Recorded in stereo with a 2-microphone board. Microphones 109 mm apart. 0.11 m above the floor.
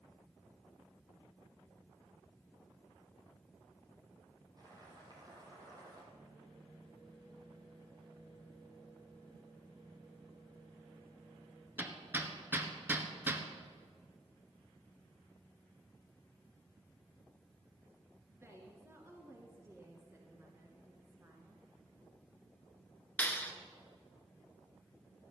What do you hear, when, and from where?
4.6 s boiling: 35° right (ahead or behind), 3 m
6.1 s a microwave: 40° right (ahead or behind), 2.5 m
11.8 s hammering: 20° right (ahead or behind), 1.3 m
18.3 s a woman speaking: 25° right (ahead or behind), 1.2 m
23.2 s a clap: 15° left (ahead or behind), 1.2 m